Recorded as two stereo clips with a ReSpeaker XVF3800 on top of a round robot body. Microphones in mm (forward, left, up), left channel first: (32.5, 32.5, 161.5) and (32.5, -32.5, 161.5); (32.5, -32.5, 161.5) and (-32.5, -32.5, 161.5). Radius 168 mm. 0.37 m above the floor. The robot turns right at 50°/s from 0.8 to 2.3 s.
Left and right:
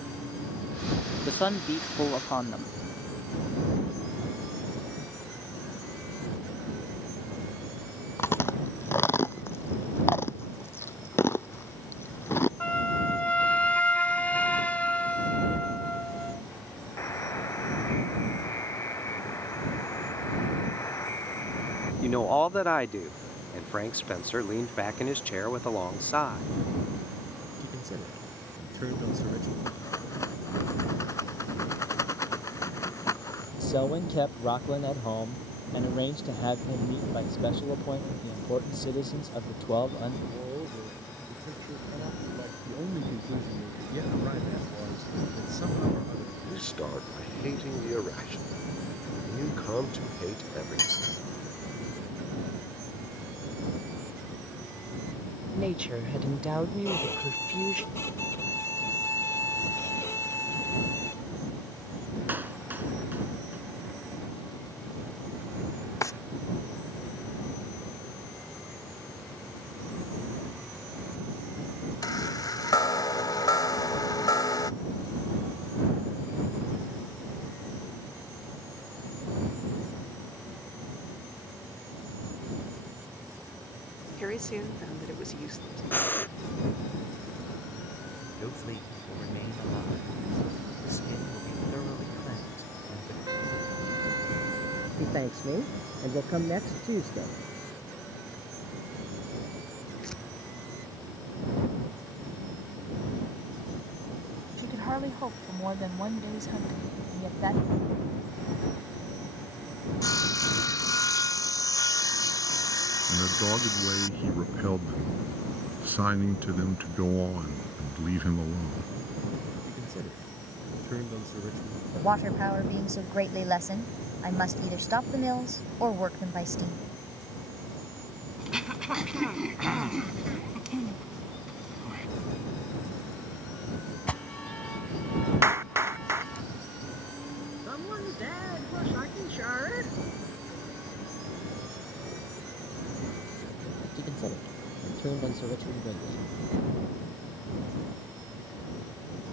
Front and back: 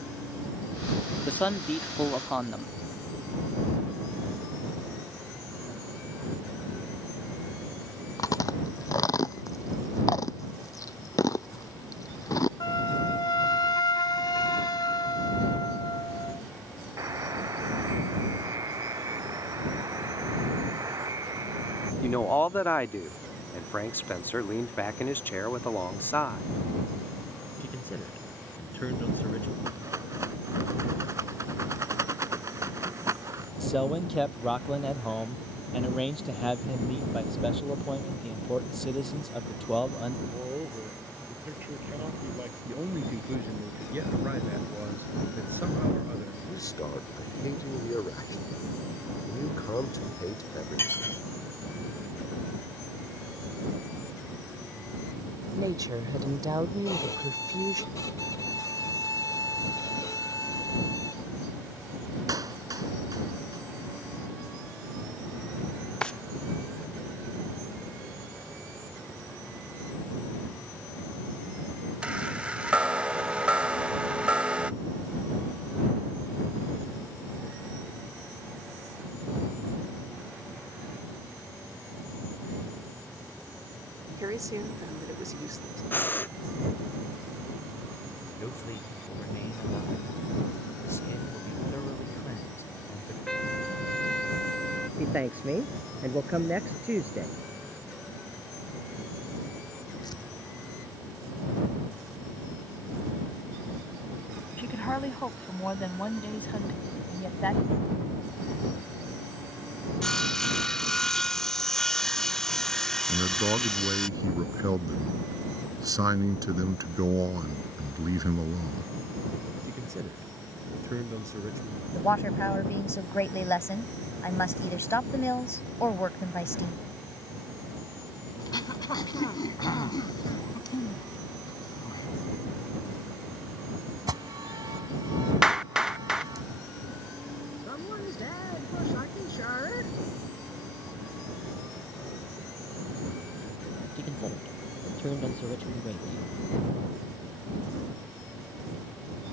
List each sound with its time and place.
1.3 s a man speaking: 40° left; by 2.7 s 95° left
8.2 s chewing: 40° left
12.6 s a flute: 20° left
17.0 s a buzzer: 140° left
22.0 s a man speaking: 35° left
27.6 s a man speaking: 60° right
29.6 s a rattle: 135° left
33.6 s a man speaking: 85° left
40.3 s a man speaking: 120° right
42.6 s a man speaking: 120° right
46.5 s a man speaking: 15° left
50.8 s dishes clattering: 55° left
55.5 s a woman speaking: 165° right
56.9 s a violin: 40° left
62.3 s a clap: 150° right
66.0 s a drawer: 70° left
72.0 s a chime: 105° left
84.2 s a woman speaking: 170° left
85.9 s breathing: 45° left
88.4 s a man speaking: 45° left
93.3 s a trumpet: 80° right
95.0 s a man speaking: 115° right
100.0 s tearing paper: 10° left
104.6 s a woman speaking: 65° right
110.0 s sawing: 80° left
113.1 s a man speaking: 155° right
119.6 s a man speaking: 135° right
122.0 s a woman speaking: 50° right
128.4 s throat clearing: 10° right
134.1 s an alarm: 160° left
135.4 s a clap: 105° right
137.7 s a man speaking: 20° right
143.9 s a man speaking: 70° left